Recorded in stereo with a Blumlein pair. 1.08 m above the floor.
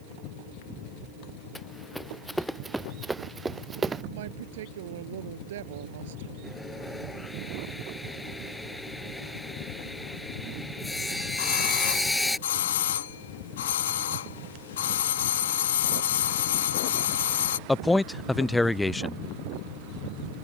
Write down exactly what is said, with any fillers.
My particular little devil must have A point of interrogation.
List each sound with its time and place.
1.6 s running footsteps: 5° left; by 4.0 s 20° right
4.1 s a woman speaking: 55° right
6.4 s sawing: 5° left
11.4 s a doorbell: 60° left
17.7 s a man speaking: 5° left